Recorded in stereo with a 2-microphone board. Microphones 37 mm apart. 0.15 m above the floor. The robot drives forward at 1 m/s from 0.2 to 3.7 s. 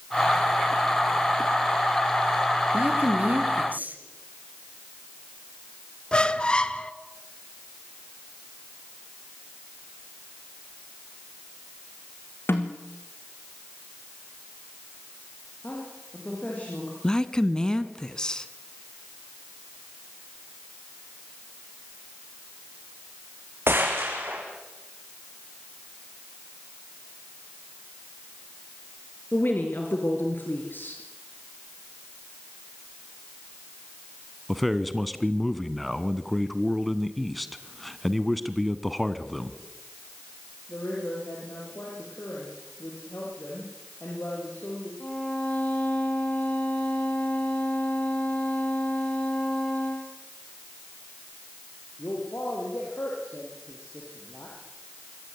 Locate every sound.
2.7 s a woman speaking: 40° right (ahead or behind), 3.5 m; by 4.0 s 45° right (ahead or behind), 3 m
6.1 s a squeak: 25° left (ahead or behind), 1.0 m
12.5 s a snare drum: 85° left, 3.5 m
15.6 s a woman speaking: 40° left (ahead or behind), 8.5 m
17.0 s a woman speaking: 20° left (ahead or behind), 1.3 m
23.7 s a gunshot: 80° right, 5.5 m
29.3 s a woman speaking: 60° left (ahead or behind), 3 m
34.5 s a man speaking: 5° left (ahead or behind), 1.0 m
40.7 s a woman speaking: 80° left, 8 m
45.0 s a violin: 35° left (ahead or behind), 5 m
52.0 s a man speaking: 75° left (ahead or behind), 7 m